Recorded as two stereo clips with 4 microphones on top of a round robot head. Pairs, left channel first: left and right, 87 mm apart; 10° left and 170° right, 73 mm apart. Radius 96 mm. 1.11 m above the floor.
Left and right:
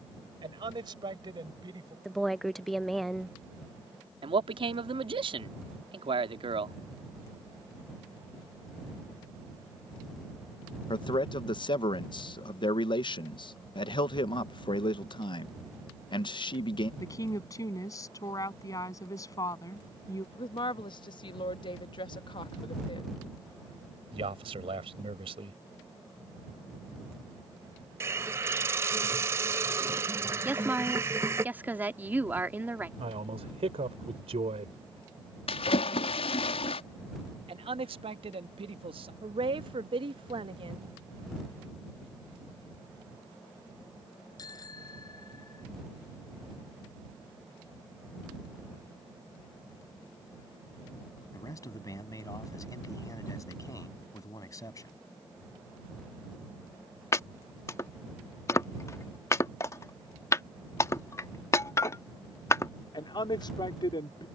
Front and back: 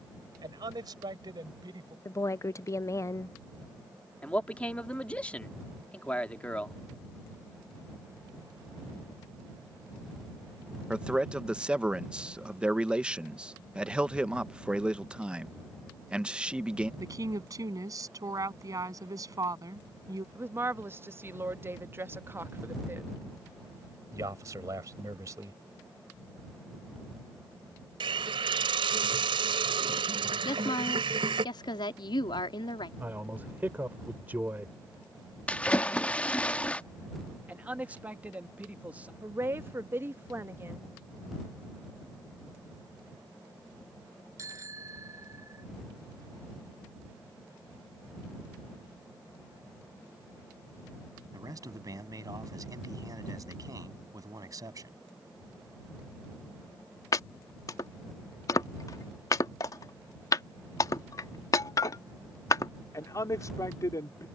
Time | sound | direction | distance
0.4 | a man speaking | 135° right | ?
2.0 | a woman speaking | straight ahead | ?
4.2 | a man speaking | 70° right | ?
10.9 | a man speaking | 110° left | ?
17.0 | a woman speaking | 145° left | ?
20.4 | a woman speaking | 130° left | ?
24.1 | a man speaking | 120° right | ?
28.0 | a hiss | 155° right | ?
30.4 | a woman speaking | 20° right | ?
33.0 | a man speaking | 100° right | ?
35.5 | a splash | 80° left | ?
37.5 | a man speaking | 100° right | ?
39.2 | a woman speaking | 110° right | ?
44.4 | a bicycle bell | 140° left | ?
51.3 | a man speaking | 150° left | ?
57.1 | chopping | 40° left | ?
62.9 | a man speaking | 55° left | ?